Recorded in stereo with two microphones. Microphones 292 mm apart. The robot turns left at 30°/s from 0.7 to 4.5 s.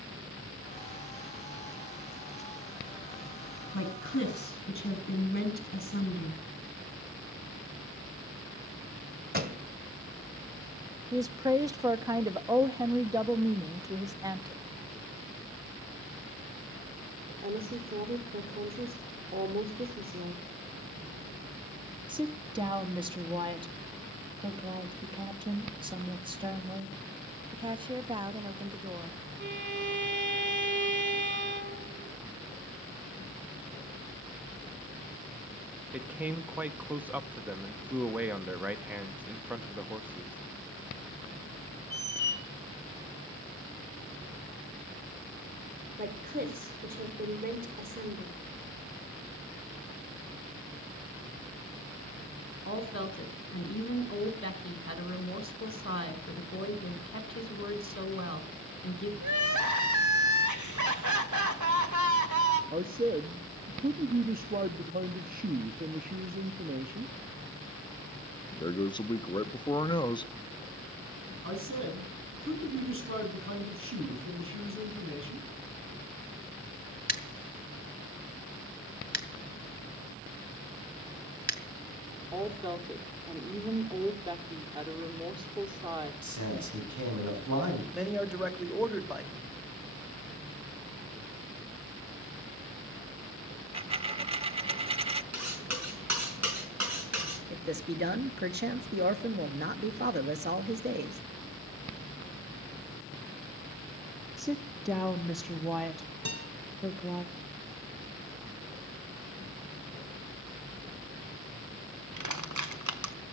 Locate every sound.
3.7 s a woman speaking: 55° left (ahead or behind), 6.5 m; by 6.4 s 30° left (ahead or behind), 6.5 m
9.3 s a pop: 30° right (ahead or behind), 1.9 m
11.1 s a woman speaking: 10° right (ahead or behind), 0.7 m
17.4 s a woman speaking: 30° right (ahead or behind), 1.8 m
22.1 s a woman speaking: 15° right (ahead or behind), 1.4 m
27.5 s a woman speaking: 15° right (ahead or behind), 0.9 m
29.4 s a violin: 40° right (ahead or behind), 2 m
35.9 s a man speaking: 5° right (ahead or behind), 0.9 m
41.9 s a squeak: 40° right (ahead or behind), 1.9 m
46.0 s a woman speaking: 30° right (ahead or behind), 3.5 m
52.6 s a woman speaking: 45° left (ahead or behind), 2.5 m
59.2 s crying: 80° right, 2 m
62.7 s a man speaking: 30° right (ahead or behind), 0.9 m
68.5 s a man speaking: 15° left (ahead or behind), 0.6 m
71.4 s a man speaking: 45° right (ahead or behind), 6 m
77.1 s scissors: 60° right (ahead or behind), 2.5 m
82.3 s a woman speaking: 15° right (ahead or behind), 2.0 m
86.2 s a man speaking: 80° right, 6.5 m
87.9 s a man speaking: centre (ahead or behind), 1.8 m
93.7 s a dropped coin: 20° right (ahead or behind), 0.6 m
95.3 s cutlery clinking: 65° right (ahead or behind), 5 m
97.5 s a man speaking: 35° right (ahead or behind), 1.3 m
104.4 s a woman speaking: centre (ahead or behind), 1.4 m
106.2 s a guitar: 70° right (ahead or behind), 3 m
112.2 s crushing: 80° right, 1.8 m